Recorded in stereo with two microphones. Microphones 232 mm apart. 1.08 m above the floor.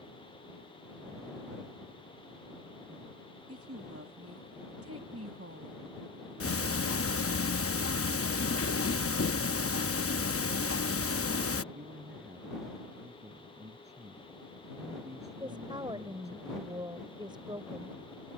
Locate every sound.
3.5 s a woman speaking: 70° right (ahead or behind)
6.4 s ticking: 65° left (ahead or behind)
11.7 s a man speaking: 45° right (ahead or behind)
15.4 s a woman speaking: 20° right (ahead or behind)